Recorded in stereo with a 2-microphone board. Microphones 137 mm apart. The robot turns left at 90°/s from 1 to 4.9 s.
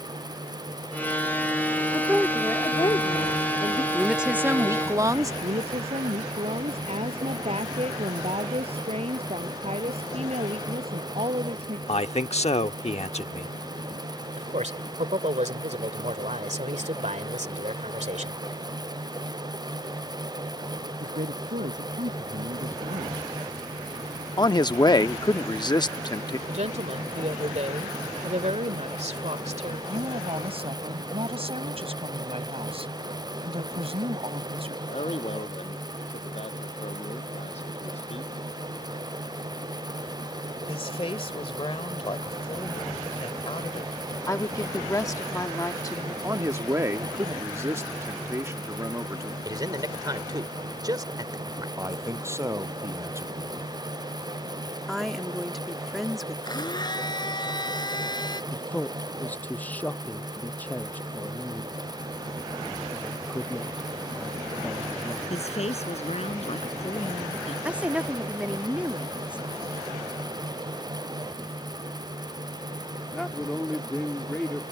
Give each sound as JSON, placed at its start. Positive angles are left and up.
{"t": 1.9, "sound": "a woman speaking", "azimuth_deg": -155}
{"t": 3.9, "sound": "a woman speaking", "side_deg": 0}
{"t": 5.4, "sound": "a woman speaking", "side_deg": -50}
{"t": 11.9, "sound": "a man speaking", "side_deg": 55}
{"t": 14.4, "sound": "a man speaking", "side_deg": -60}
{"t": 21.0, "sound": "a man speaking", "side_deg": -80}
{"t": 24.4, "sound": "a man speaking", "side_deg": 30}
{"t": 26.5, "sound": "a woman speaking", "side_deg": -60}
{"t": 29.9, "sound": "a woman speaking", "side_deg": -50}
{"t": 34.9, "sound": "a man speaking", "side_deg": 50}
{"t": 40.7, "sound": "a woman speaking", "side_deg": 45}
{"t": 44.3, "sound": "a woman speaking", "side_deg": 25}
{"t": 46.2, "sound": "a man speaking", "side_deg": -20}
{"t": 49.5, "sound": "a man speaking", "side_deg": -30}
{"t": 51.8, "sound": "a man speaking", "side_deg": -20}
{"t": 54.9, "sound": "a woman speaking", "side_deg": 0}
{"t": 56.5, "sound": "a blender", "side_deg": 35}
{"t": 58.5, "sound": "a man speaking", "side_deg": 10}
{"t": 65.3, "sound": "a woman speaking", "side_deg": 55}
{"t": 67.7, "sound": "a woman speaking", "side_deg": -10}
{"t": 73.1, "sound": "a man speaking", "side_deg": 5}